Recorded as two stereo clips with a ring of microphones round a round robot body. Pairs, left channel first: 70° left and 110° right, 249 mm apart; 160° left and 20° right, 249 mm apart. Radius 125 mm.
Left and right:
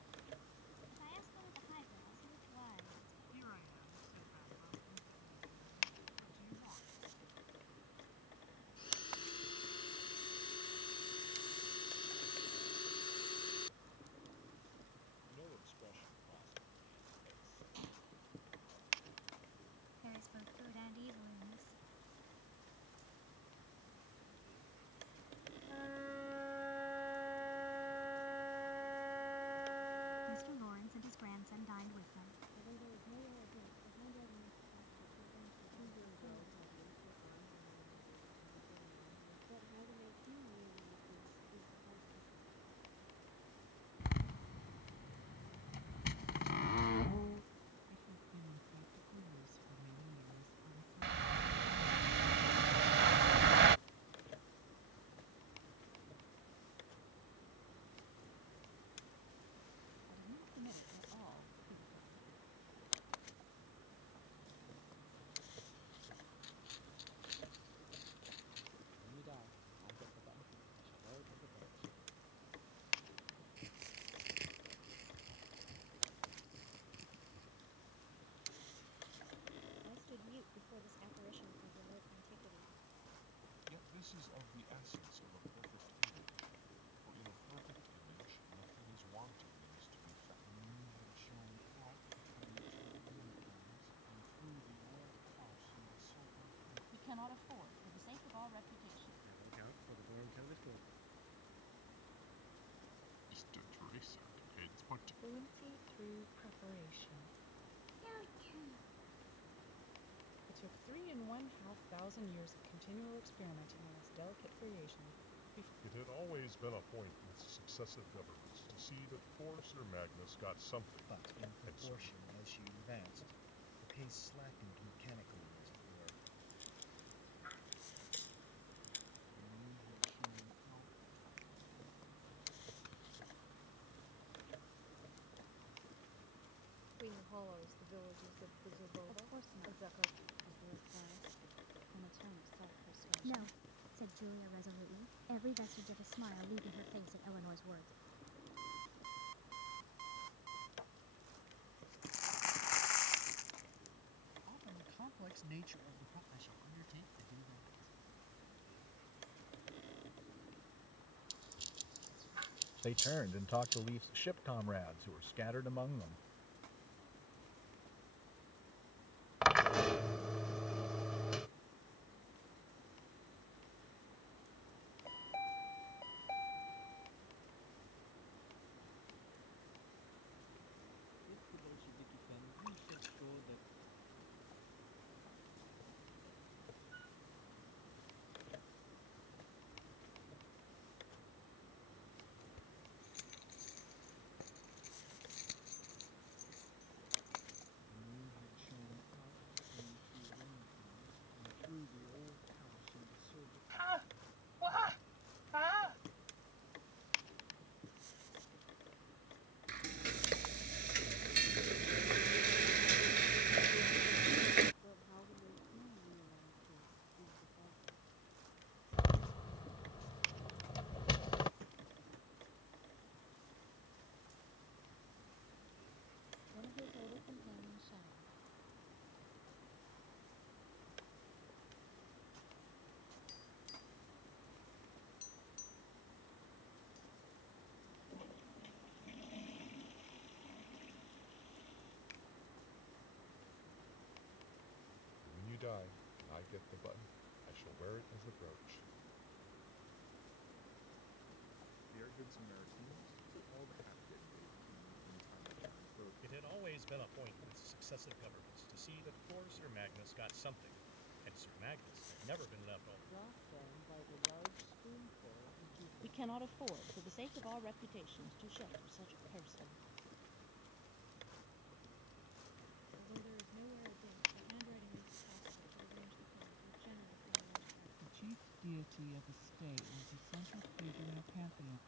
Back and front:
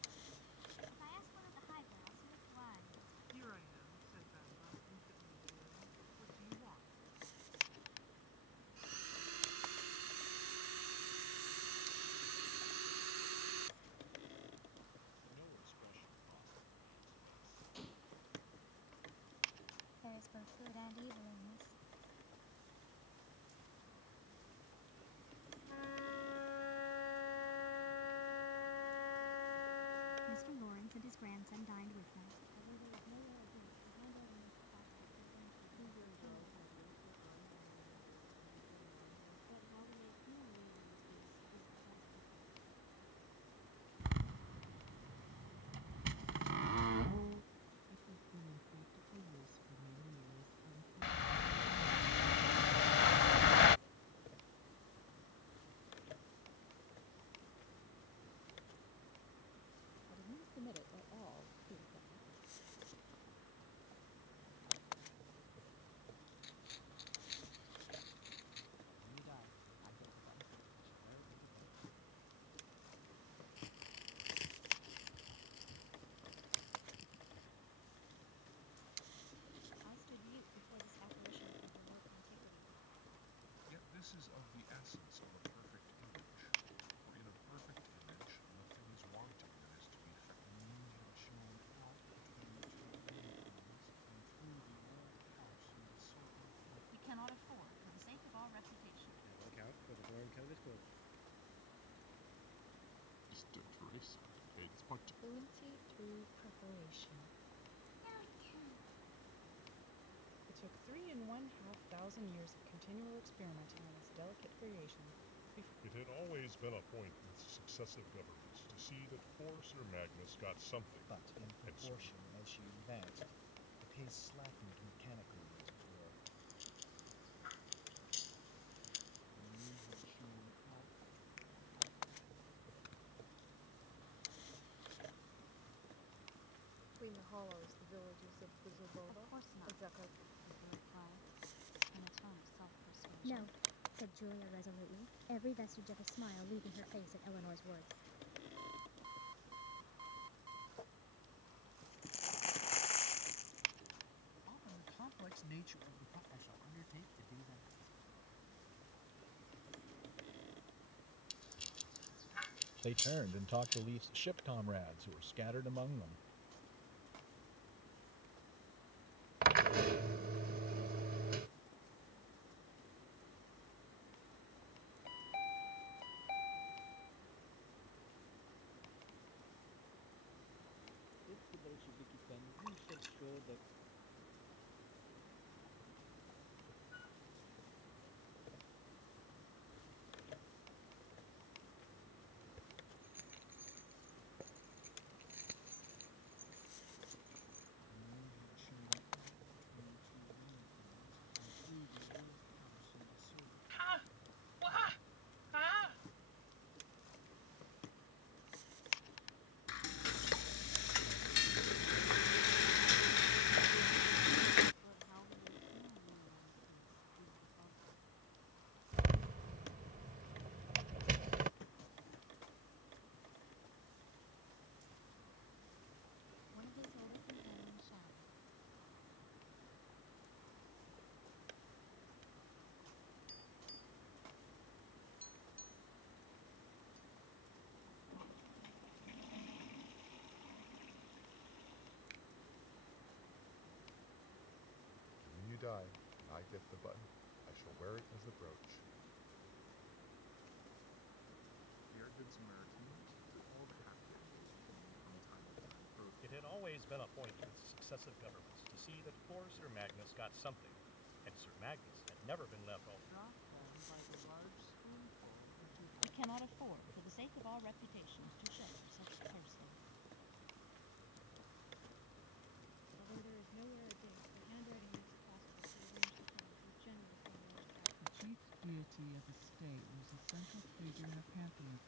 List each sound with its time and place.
0.9 s a woman speaking: 130° left
3.3 s a woman speaking: 65° left
8.8 s a blender: 5° right
15.3 s a man speaking: 135° left
17.7 s a gunshot: 115° right
20.0 s a woman speaking: 130° right
25.7 s a flute: 165° left
30.3 s a woman speaking: 100° left
32.5 s a woman speaking: 125° left
35.6 s a woman speaking: 115° left
39.5 s a woman speaking: 170° right
44.0 s a door slam: 20° left
47.9 s a woman speaking: 95° right
51.0 s a bird: 160° right
60.1 s a woman speaking: 125° right
66.4 s a dropped coin: 105° left
68.9 s a man speaking: straight behind
73.6 s a crack: 165° right
79.8 s a woman speaking: 175° right
83.7 s a man speaking: 175° right
90.4 s a man speaking: 175° right
96.9 s a woman speaking: 45° right
99.2 s a man speaking: 150° right
103.3 s a man speaking: 85° left
105.2 s a woman speaking: 140° left
108.0 s a child speaking: 160° left
110.5 s a woman speaking: 20° left
115.8 s a man speaking: 125° left
121.1 s a man speaking: 105° left
126.3 s a rattle: 150° left
129.3 s a man speaking: 145° right
131.4 s a finger snap: 160° right
132.8 s snoring: 115° left
137.0 s a woman speaking: 80° right
139.1 s a woman speaking: 170° right
143.2 s a woman speaking: 150° right
148.6 s an alarm clock: 95° right
150.8 s crumpling: 90° left
154.5 s a man speaking: 165° right
156.3 s a man speaking: 125° right
161.3 s a rattle: 125° right
162.8 s a man speaking: 5° right
169.4 s a drill: 25° right
175.1 s a chime: 145° left
181.3 s a man speaking: 95° left
182.6 s a splash: 65° left
186.9 s a flute: 155° right
192.4 s keys jangling: 60° left
197.9 s a man speaking: 160° left
203.7 s a scream: 40° right
209.7 s frying: 170° right
214.8 s a woman speaking: 135° left
218.9 s a door slam: 10° left
221.6 s a squeak: 155° right
226.5 s a woman speaking: 175° left
233.3 s tapping: 80° left
238.1 s a toilet flushing: 130° left
242.1 s a finger snap: 10° right
245.2 s a man speaking: 100° left
251.9 s a man speaking: 125° left
256.2 s a man speaking: 120° right
263.1 s a woman speaking: 135° left
266.0 s a woman speaking: 160° left
273.0 s a woman speaking: 155° right
278.0 s a woman speaking: 55° right